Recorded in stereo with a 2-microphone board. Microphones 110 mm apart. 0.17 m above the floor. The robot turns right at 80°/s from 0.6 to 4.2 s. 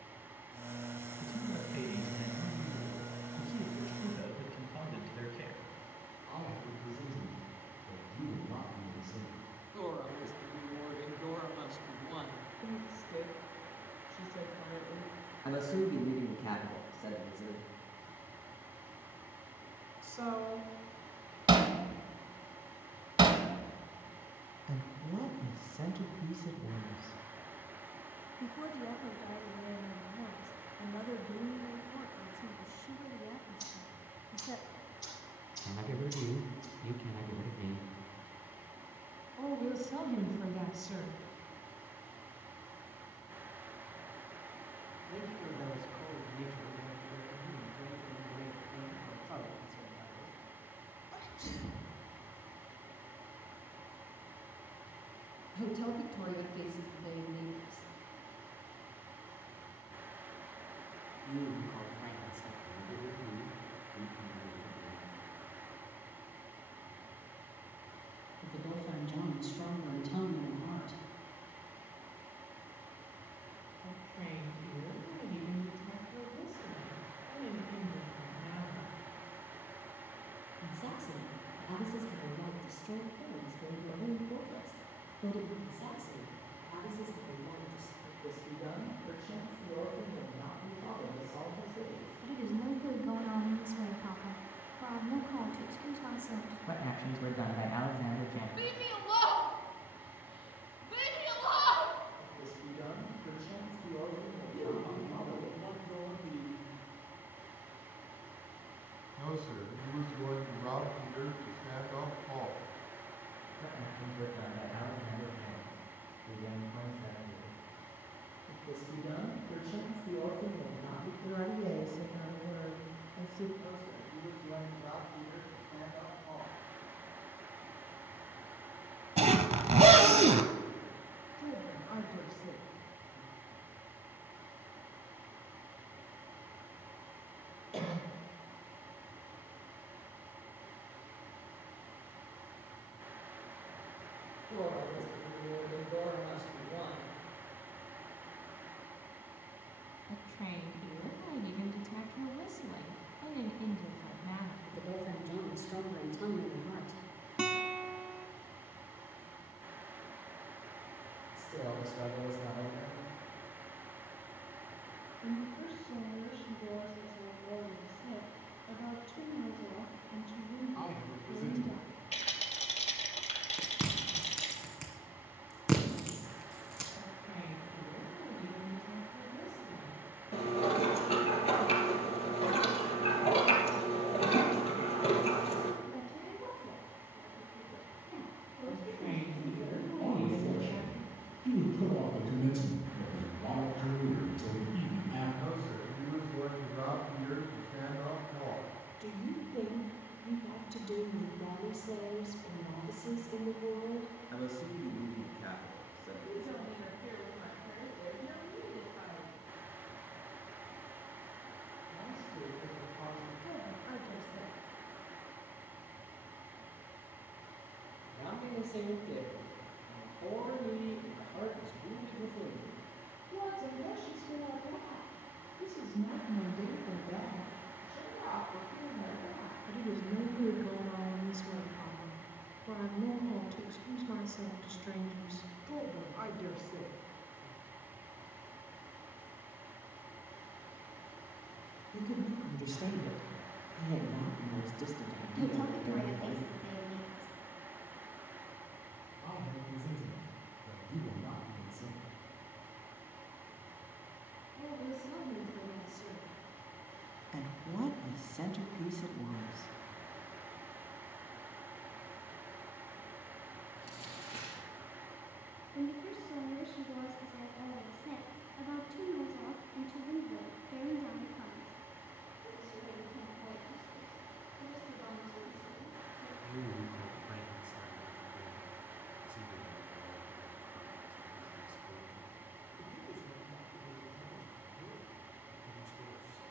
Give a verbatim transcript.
Nowadays, many years widow had confided to their care. I have a precision, but you will not be the same. Dora must be rewarding. Dora must have won. Thanks, Dick, she said quietly. I must soon be leaving the capital, said Ainsley. So... And what a centerpiece it was. Before the echo died away among the hills, another booming report would seem to shiver the atmosphere. He said, "Cannot get rid of you. You cannot get rid of me." "Oh, we'll sell him for that, sir." Thank you for those cold, neutral words, William. Do anything in the way of pain or trouble concern others. Hotel Victoria faces the Bay of Naples. You who called Frank and said, "Cannot get rid of you. You cannot get rid of me." But the Dauphin John is stronger in tongue than in heart. A trained ear might even detect her listening in an indifferent manner. In Saxony, the abbesses have the right to store coins during her own fortress. But in Saxony, the abbesses have the right to... If this be done, perchance the orphan will not be followed to solve his days. But it is no good going on in this way, Papa, for I have no call to excuse myself to... What actions were done by Alexander Jan... Leave me alone! Leave me alone! If this be done, perchance the orphan will you not be followed. You will not go and leave. No, sir. He was going to rob Peter to stand off Paul. What actions were done by Alexander Jansen, who reigned twenty-seven years? If this be done, perchance the orphan will not be... Thénardier said not a word, as if... No, sir. He was going to rob Peter to stand off Paul. Tell them, I dare say. Dora must be rewarded. Dora must have won. A trained ear might even detect her whistling in an indifferent manner. But the Dauphin John is stronger in tongue than in heart. Still, the struggle was not over. When we first saw her, she was, as I have already said, about two miles off and to windward. I have a precision. A trained ear might even detect her whistling. But turn it what way? That would be good. Now, go to a trained ear might even detect her. You would put off the commencement of his wild career until the evening after. No, sir. He was going to rob Peter to stand off Paul. Do you think you have to do with galley slaves or novices in the world? I must soon be leaving the capital, said Please don't interfere with my prayers. There's no need in fighting. Nice Dick was deposited. Tell them, I dare say. Nothing to say with Dick. I am poor and needy, and my heart is wounded within me. What's a message for that? This is not no day for that. Shut up for fear my wrath. But it is no good going on in this way, Papa, for I have no call to excuse myself to strangers. Told them, I dare say. He could not understand it. He had not the most distant idea. Hotel Victoria faces the Bay of Naples. I have a presentiment that you will not be the same. Oh, we'll sell him for that, sir. And what a centerpiece it was. When we first saw her, she was, as I have already said, about two miles off and to windward, bearing down upon us. But this way we can't avoid pistols, so Mister Barnes would say. You who called Frank and said, "My friend," seem to have evolved into a chronic teasing sport thing. It is not likely they would ever forgive. But instead of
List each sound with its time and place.
1.2 s a man speaking: 130° left, 2.5 m; by 5.7 s 10° left, 2.5 m
6.3 s a man speaking: 5° right (ahead or behind), 6 m
9.7 s a woman speaking: centre (ahead or behind), 1.2 m
12.6 s a woman speaking: 25° left (ahead or behind), 2.5 m
15.4 s a man speaking: 35° left (ahead or behind), 1.2 m
20.0 s a woman speaking: 20° right (ahead or behind), 1.5 m
21.5 s hammering: 40° right (ahead or behind), 0.9 m
24.7 s a woman speaking: 25° right (ahead or behind), 1.1 m
28.4 s a woman speaking: 25° left (ahead or behind), 1.1 m
33.6 s ticking: 35° left (ahead or behind), 4 m
35.6 s a man speaking: 20° right (ahead or behind), 1.0 m
39.4 s a woman speaking: 5° right (ahead or behind), 1.8 m
45.1 s a man speaking: 5° right (ahead or behind), 1.5 m
51.1 s a sneeze: 25° left (ahead or behind), 1.2 m
55.5 s a woman speaking: 45° left (ahead or behind), 2 m
61.2 s a man speaking: 20° left (ahead or behind), 1.7 m
62.6 s a man speaking: 35° left (ahead or behind), 3 m
68.4 s a woman speaking: 60° left (ahead or behind), 4 m
73.8 s a woman speaking: 20° left (ahead or behind), 3 m
80.6 s a woman speaking: 65° left (ahead or behind), 3.5 m
85.6 s a woman speaking: 55° left (ahead or behind), 5 m
88.0 s a man speaking: 30° left (ahead or behind), 5.5 m
92.2 s a woman speaking: 20° right (ahead or behind), 1.3 m
96.7 s a man speaking: 35° left (ahead or behind), 1.2 m
98.6 s a shout: 50° left (ahead or behind), 1.6 m
102.2 s a man speaking: 10° left (ahead or behind), 6.5 m
104.5 s a man speaking: 15° left (ahead or behind), 4 m
109.2 s a man speaking: 10° right (ahead or behind), 1.7 m
113.6 s a man speaking: 20° right (ahead or behind), 6.5 m
118.5 s a man speaking: 45° left (ahead or behind), 3 m
121.2 s a woman speaking: 35° left (ahead or behind), 2.5 m
123.6 s a man speaking: 15° left (ahead or behind), 5.5 m
129.2 s a zipper: 75° right (ahead or behind), 0.7 m
131.4 s a woman speaking: 35° left (ahead or behind), 1.7 m
137.7 s a cough: 5° left (ahead or behind), 4.5 m
144.5 s a woman speaking: 30° left (ahead or behind), 5.5 m
150.1 s a woman speaking: 35° left (ahead or behind), 1.3 m
154.7 s a woman speaking: 20° left (ahead or behind), 2.5 m
157.4 s a guitar: 10° right (ahead or behind), 0.6 m
161.3 s a man speaking: centre (ahead or behind), 6.5 m
165.2 s a woman speaking: 65° left (ahead or behind), 3 m
170.8 s a man speaking: 10° left (ahead or behind), 1.5 m
172.1 s a rattle: 80° left, 1.0 m
173.6 s chewing: 5° left (ahead or behind), 2 m
176.9 s a woman speaking: 5° right (ahead or behind), 7 m
180.3 s dishes clattering: 65° left (ahead or behind), 1.7 m
185.8 s a woman speaking: 20° right (ahead or behind), 6 m
188.7 s a woman speaking: 5° left (ahead or behind), 3.5 m
190.0 s a man speaking: 50° left (ahead or behind), 4.5 m
195.4 s a man speaking: 20° right (ahead or behind), 2.5 m
199.0 s a woman speaking: 70° left (ahead or behind), 4.5 m
204.3 s a man speaking: 30° left (ahead or behind), 2 m
206.1 s a woman speaking: 15° right (ahead or behind), 6.5 m
211.9 s a woman speaking: 5° right (ahead or behind), 7 m
213.4 s a woman speaking: 40° left (ahead or behind), 2 m
218.1 s a man speaking: 65° left (ahead or behind), 4 m
223.3 s a woman speaking: 50° left (ahead or behind), 3.5 m
229.7 s a woman speaking: 10° left (ahead or behind), 1.9 m
235.7 s a woman speaking: 10° right (ahead or behind), 1.7 m
241.9 s a woman speaking: 35° left (ahead or behind), 3 m
245.4 s a woman speaking: 5° left (ahead or behind), 1.2 m
249.2 s a man speaking: 20° right (ahead or behind), 6 m
254.6 s a woman speaking: centre (ahead or behind), 2 m
257.3 s a woman speaking: 5° left (ahead or behind), 1.1 m
263.8 s crumpling: 65° left (ahead or behind), 4.5 m
265.8 s a woman speaking: centre (ahead or behind), 1.4 m
272.4 s a woman speaking: 15° right (ahead or behind), 6.5 m
276.4 s a man speaking: 10° right (ahead or behind), 1.4 m
282.8 s a man speaking: 20° left (ahead or behind), 2.5 m